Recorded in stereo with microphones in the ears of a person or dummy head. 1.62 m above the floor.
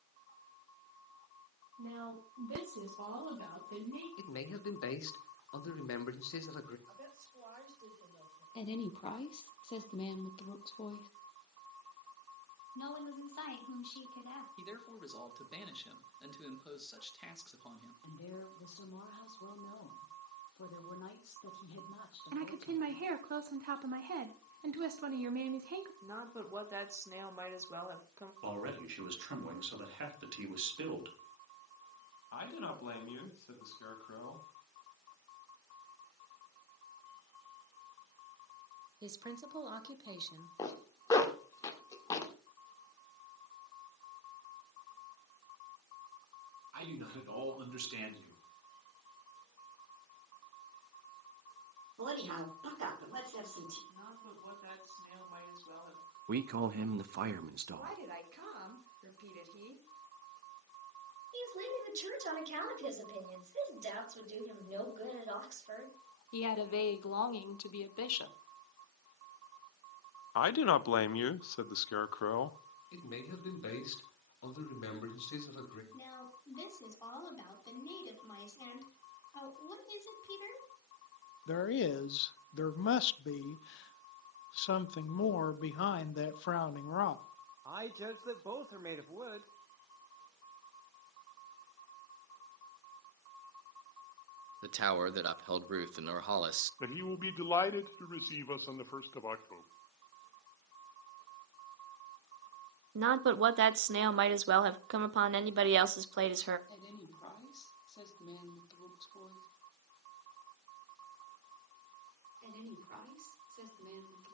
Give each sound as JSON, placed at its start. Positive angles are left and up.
{"t": 1.8, "sound": "a woman speaking", "side_deg": -75, "distance_m": 2.0}
{"t": 4.2, "sound": "a man speaking", "side_deg": 70, "distance_m": 1.3}
{"t": 6.9, "sound": "a woman speaking", "side_deg": -45, "distance_m": 6.0}
{"t": 8.6, "sound": "a woman speaking", "side_deg": 30, "distance_m": 0.9}
{"t": 12.8, "sound": "a woman speaking", "side_deg": 85, "distance_m": 2.5}
{"t": 14.6, "sound": "a man speaking", "side_deg": 0, "distance_m": 1.8}
{"t": 18.0, "sound": "a woman speaking", "side_deg": 85, "distance_m": 1.4}
{"t": 22.3, "sound": "a woman speaking", "side_deg": -45, "distance_m": 0.8}
{"t": 26.0, "sound": "a woman speaking", "side_deg": -15, "distance_m": 1.7}
{"t": 28.4, "sound": "a man speaking", "side_deg": -65, "distance_m": 2.5}
{"t": 32.3, "sound": "a man speaking", "side_deg": 90, "distance_m": 2.5}
{"t": 39.0, "sound": "a woman speaking", "side_deg": -20, "distance_m": 1.3}
{"t": 40.6, "sound": "a zipper", "side_deg": 15, "distance_m": 1.7}
{"t": 46.7, "sound": "a man speaking", "side_deg": -80, "distance_m": 3.0}
{"t": 52.0, "sound": "a woman speaking", "side_deg": -80, "distance_m": 4.0}
{"t": 53.9, "sound": "a woman speaking", "side_deg": -45, "distance_m": 3.5}
{"t": 56.3, "sound": "a man speaking", "side_deg": -50, "distance_m": 0.6}
{"t": 57.8, "sound": "a woman speaking", "side_deg": -55, "distance_m": 3.0}
{"t": 61.3, "sound": "a woman speaking", "side_deg": -40, "distance_m": 4.5}
{"t": 66.3, "sound": "a woman speaking", "side_deg": 85, "distance_m": 1.0}
{"t": 70.3, "sound": "a man speaking", "side_deg": 75, "distance_m": 0.6}
{"t": 72.9, "sound": "a man speaking", "side_deg": 70, "distance_m": 2.5}
{"t": 75.9, "sound": "a woman speaking", "side_deg": 15, "distance_m": 4.5}
{"t": 81.5, "sound": "a man speaking", "side_deg": 60, "distance_m": 0.6}
{"t": 87.7, "sound": "a man speaking", "side_deg": -15, "distance_m": 0.6}
{"t": 94.6, "sound": "a man speaking", "side_deg": -65, "distance_m": 0.7}
{"t": 96.8, "sound": "a man speaking", "side_deg": 20, "distance_m": 0.7}
{"t": 103.0, "sound": "a woman speaking", "side_deg": -60, "distance_m": 0.7}
{"t": 106.7, "sound": "a woman speaking", "side_deg": 20, "distance_m": 3.0}
{"t": 112.4, "sound": "a woman speaking", "side_deg": -45, "distance_m": 6.0}